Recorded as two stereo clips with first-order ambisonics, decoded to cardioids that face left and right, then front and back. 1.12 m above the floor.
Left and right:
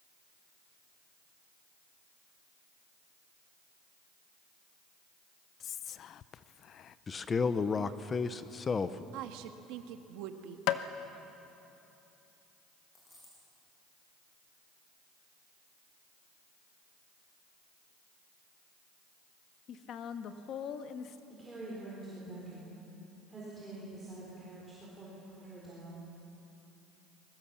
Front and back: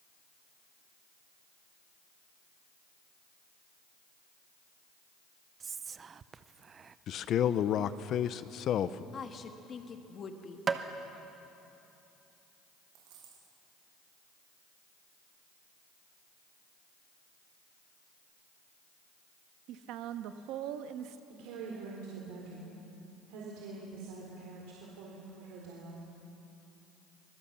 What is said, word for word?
To scale the rock face itself. I should think it would be. He found the hole in the... He carried her into the bedroom, hesitating beside the couch before he put her down.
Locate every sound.
5.6 s whispering: 125° left, 0.5 m
7.1 s a man speaking: 25° left, 0.7 m
9.1 s a woman speaking: 65° right, 1.6 m
10.7 s tapping: 115° left, 1.0 m
12.9 s a dropped coin: 165° left, 7.5 m
19.7 s a woman speaking: 145° left, 1.2 m
21.3 s a woman speaking: 170° right, 4 m